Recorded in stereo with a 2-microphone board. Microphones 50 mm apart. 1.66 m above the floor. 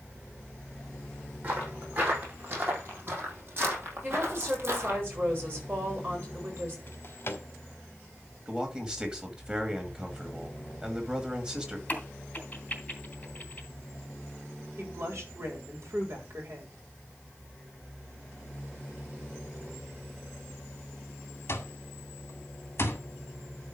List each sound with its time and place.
1.4 s footsteps: 40° right (ahead or behind), 5.5 m; by 5.0 s 55° right (ahead or behind), 3.5 m
4.0 s a woman speaking: 40° right (ahead or behind), 7.5 m
6.9 s a drawer: 45° left (ahead or behind), 2.5 m
8.5 s a man speaking: 20° right (ahead or behind), 2.5 m
11.9 s a crack: 30° left (ahead or behind), 3.5 m
14.8 s a woman speaking: 65° right (ahead or behind), 4.5 m
21.5 s an alarm clock: 50° left (ahead or behind), 2 m